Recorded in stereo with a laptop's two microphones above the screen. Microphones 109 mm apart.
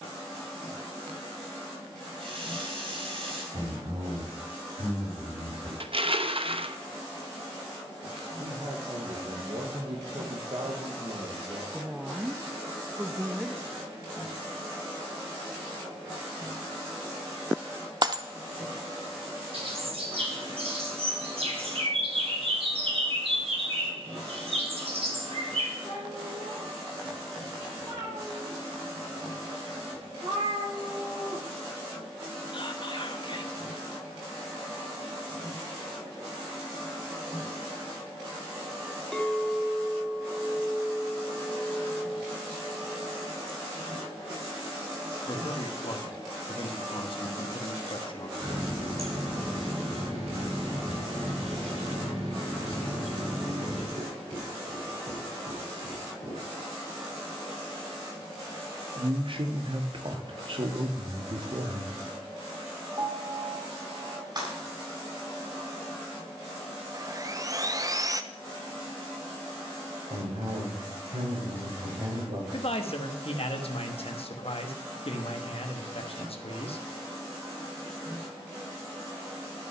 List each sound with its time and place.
2.1 s a running tap: 60° right (ahead or behind), 3 m
3.5 s a man speaking: 55° right (ahead or behind), 3 m
5.8 s crushing: 60° right (ahead or behind), 0.7 m
8.4 s a man speaking: 55° right (ahead or behind), 1.3 m
11.7 s a woman speaking: 10° right (ahead or behind), 1.0 m
18.0 s breaking glass: 40° right (ahead or behind), 0.7 m
19.5 s a bird: 65° right (ahead or behind), 2.0 m
25.8 s a cat meowing: 80° right, 5 m
32.5 s whispering: 50° left (ahead or behind), 1.0 m
39.1 s a clink: 5° left (ahead or behind), 1.3 m
45.3 s a man speaking: 55° left (ahead or behind), 1.2 m
48.4 s a running tap: 70° right (ahead or behind), 3.5 m
54.0 s tapping: 65° right (ahead or behind), 4 m
59.0 s a man speaking: 55° right (ahead or behind), 1.4 m
63.0 s a piano: 45° right (ahead or behind), 1.6 m
64.4 s breaking glass: 45° right (ahead or behind), 5 m
66.9 s sawing: 35° right (ahead or behind), 0.5 m
70.1 s a man speaking: 75° right (ahead or behind), 5.5 m
72.5 s a man speaking: 65° left (ahead or behind), 1.1 m